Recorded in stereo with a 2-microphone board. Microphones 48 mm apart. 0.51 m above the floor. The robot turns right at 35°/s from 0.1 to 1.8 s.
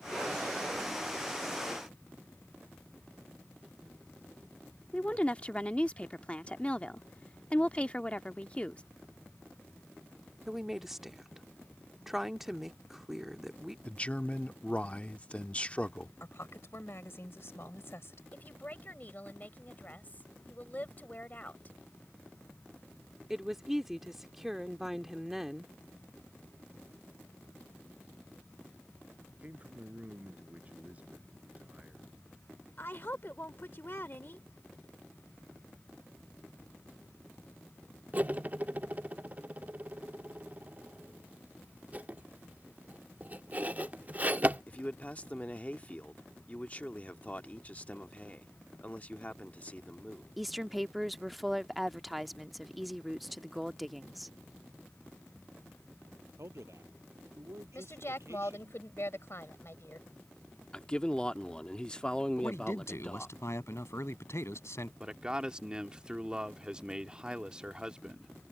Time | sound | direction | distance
4.9 | a woman speaking | 25° left (ahead or behind) | ?
10.5 | a woman speaking | 10° right (ahead or behind) | ?
13.8 | a man speaking | 25° left (ahead or behind) | ?
16.2 | a woman speaking | 65° left (ahead or behind) | ?
18.3 | a woman speaking | 40° left (ahead or behind) | ?
23.3 | a woman speaking | 5° right (ahead or behind) | ?
29.4 | a man speaking | 30° right (ahead or behind) | ?
32.8 | a woman speaking | 50° left (ahead or behind) | ?
38.1 | cutlery clinking | 40° right (ahead or behind) | ?
44.7 | a man speaking | 30° left (ahead or behind) | ?
50.4 | a woman speaking | centre (ahead or behind) | ?
56.4 | a man speaking | 80° right | ?
57.7 | a woman speaking | 70° left (ahead or behind) | ?
60.7 | a man speaking | 15° left (ahead or behind) | ?
62.4 | a man speaking | 75° left (ahead or behind) | ?
65.0 | a man speaking | 20° right (ahead or behind) | ?